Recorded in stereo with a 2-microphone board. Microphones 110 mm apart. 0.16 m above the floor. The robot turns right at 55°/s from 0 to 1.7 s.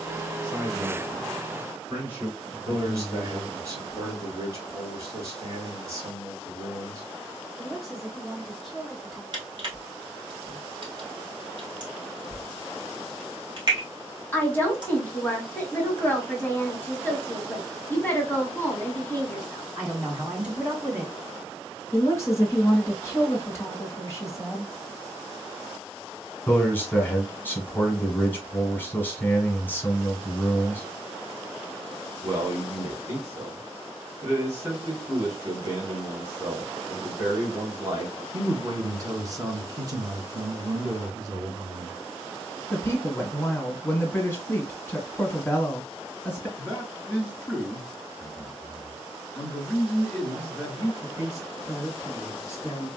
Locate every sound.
0.4 s a man speaking: 25° right (ahead or behind), 1.8 m; by 3.7 s 20° right (ahead or behind), 1.8 m
2.7 s a man speaking: 30° right (ahead or behind), 2 m
7.6 s a woman speaking: centre (ahead or behind), 1.3 m
9.3 s crushing: 45° right (ahead or behind), 2 m
14.3 s a woman speaking: 15° left (ahead or behind), 1.0 m
19.8 s a woman speaking: 10° right (ahead or behind), 1.3 m
21.9 s a woman speaking: 25° left (ahead or behind), 1.4 m
26.5 s a man speaking: 15° left (ahead or behind), 1.1 m
32.2 s a man speaking: 25° right (ahead or behind), 1.5 m
38.3 s a man speaking: 30° right (ahead or behind), 1.5 m
42.7 s a woman speaking: 20° left (ahead or behind), 1.3 m
46.6 s a man speaking: 20° left (ahead or behind), 1.7 m
51.0 s a man speaking: 25° left (ahead or behind), 1.4 m